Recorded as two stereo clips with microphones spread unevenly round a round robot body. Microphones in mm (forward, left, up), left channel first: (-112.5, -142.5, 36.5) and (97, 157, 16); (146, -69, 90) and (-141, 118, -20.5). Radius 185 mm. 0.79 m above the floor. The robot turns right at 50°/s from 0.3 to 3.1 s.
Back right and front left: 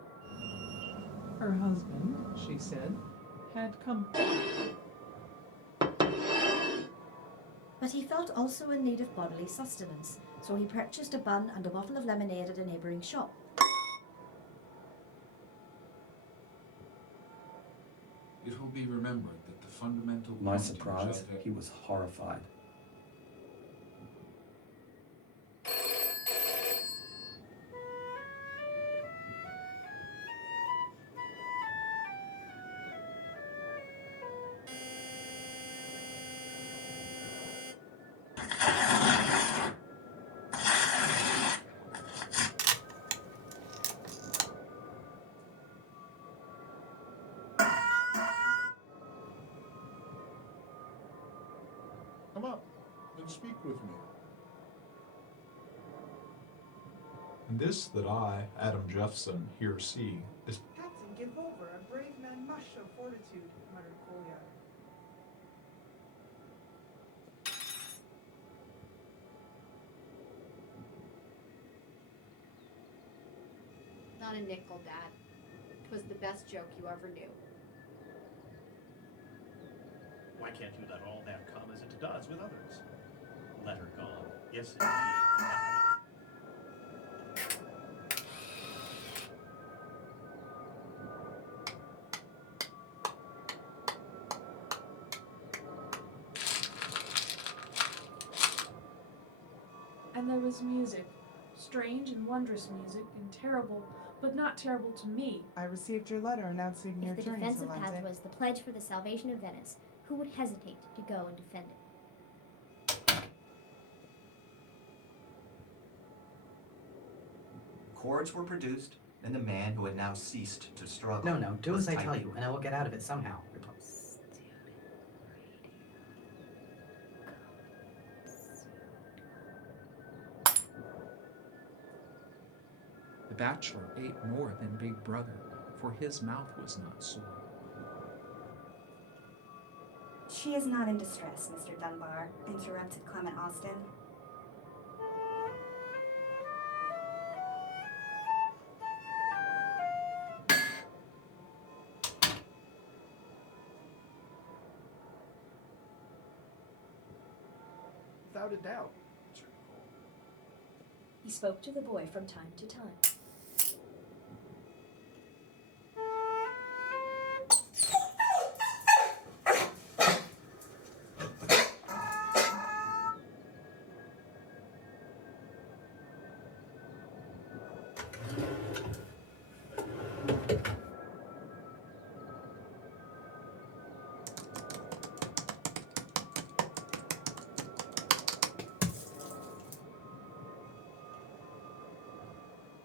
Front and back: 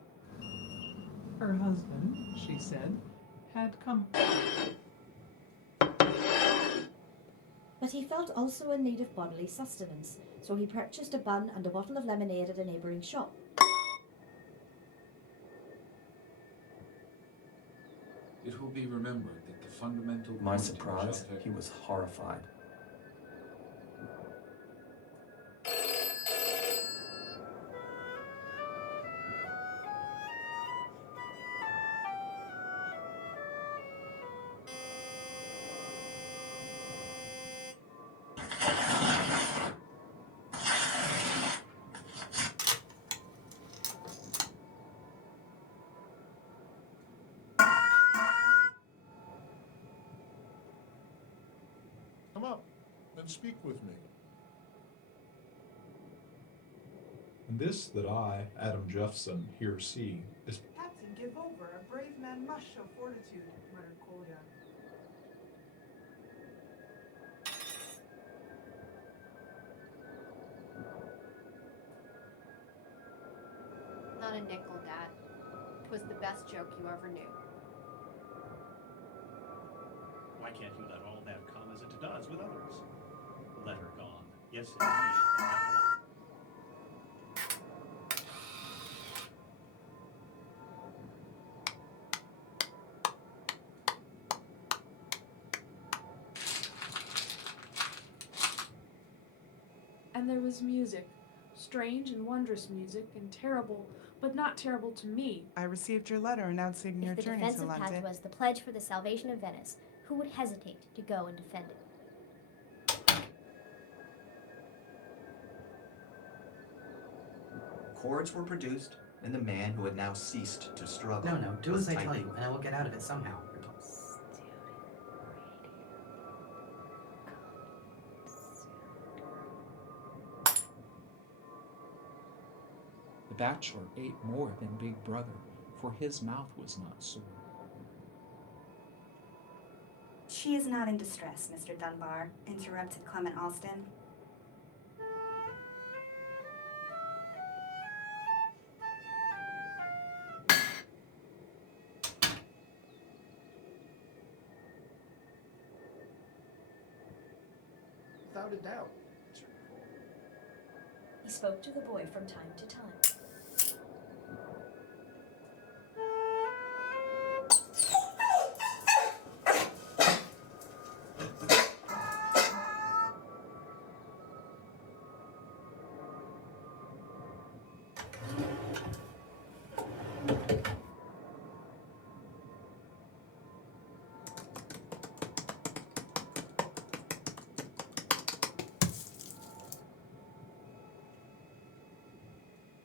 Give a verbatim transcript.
Her husband, she said, had come. But he felt also in need of bodily sustenance, so he purchased a bun and a bottle of lemonade at a neighbouring shop. It will be remembered that the fundamental... My surprise, he was horrified. Come up and speak with me. And this that I, Adam Jeffson, here see is... Captain, give over. A brave man must show fortitude, muttered Kolya. Not a nickel, Dad. 'Twas the best joke you ever knew. Why can't you let all that come as it does with others? Let her go. Yes, indeed. And there was music, strange and wondrous music, and terrible, but not terrible to me. I received your letter announcing if your journey to London. If the defensive path was the pledge for the salvation of Venice, who would hesitate to go and defend it? Cords were produced, and the man who had now ceased to struggle... No, no, do as I tell you, and I will get out of it somehow. The bachelor ate more than Big Brother, for his mouth was not sore. She is not in distress, Mister Dunbar, interrupted Clement Austin. Without a doubt, Mister Nicole. He spoke to the boy from time to time.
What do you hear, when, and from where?
1.4 s a woman speaking: 90° right, 0.8 m; by 4.0 s 5° right, 0.8 m
4.1 s dishes clattering: 25° right, 0.8 m
7.8 s a woman speaking: 175° right, 0.8 m
13.6 s a piano: 10° left, 0.6 m
18.4 s a man speaking: 165° right, 1.7 m
20.4 s a man speaking: 10° right, 1.3 m
25.6 s a phone ringing: 40° right, 1.7 m
27.7 s a flute: 60° right, 0.8 m
34.7 s a buzzer: 55° left, 1.0 m
38.4 s tearing paper: 130° right, 1.3 m
42.6 s a camera shutter: 75° left, 0.7 m
47.6 s an alarm: 15° left, 1.2 m
52.4 s a man speaking: 35° right, 0.9 m
57.5 s a man speaking: 110° right, 0.9 m
60.8 s a woman speaking: 5° left, 1.5 m
67.5 s cutlery clinking: straight behind, 1.1 m
74.2 s a woman speaking: 60° right, 1.1 m
80.4 s a man speaking: 165° right, 1.4 m
84.8 s an alarm: 65° right, 1.3 m
87.4 s a camera shutter: 165° left, 0.7 m
91.7 s a clap: 20° right, 0.6 m
96.3 s a rattle: 120° right, 0.8 m
100.1 s a woman speaking: straight ahead, 1.0 m
105.6 s a woman speaking: 45° right, 0.6 m
107.0 s a woman speaking: 60° right, 0.8 m
112.9 s a door slam: 35° right, 1.6 m
117.9 s a man speaking: 20° left, 1.9 m
121.2 s a man speaking: 145° left, 1.4 m
123.8 s whispering: 150° right, 1.0 m
130.5 s breaking glass: 100° left, 0.9 m
133.3 s a woman speaking: 100° left, 0.6 m
140.3 s a woman speaking: 45° right, 1.5 m
145.0 s a flute: 160° right, 1.2 m
150.5 s hammering: 60° right, 0.6 m
152.0 s a door slam: 170° right, 1.3 m
158.2 s a man speaking: 150° left, 1.1 m
161.2 s a woman speaking: 130° left, 1.1 m
163.0 s a camera shutter: 25° left, 1.0 m
166.0 s a flute: 85° right, 0.7 m
167.5 s a dog barking: 40° right, 1.6 m
171.9 s an alarm: 155° left, 1.6 m
178.0 s a drawer: 150° left, 1.2 m
184.3 s typing on a keyboard: 65° left, 0.5 m
188.6 s a crack: 20° right, 0.7 m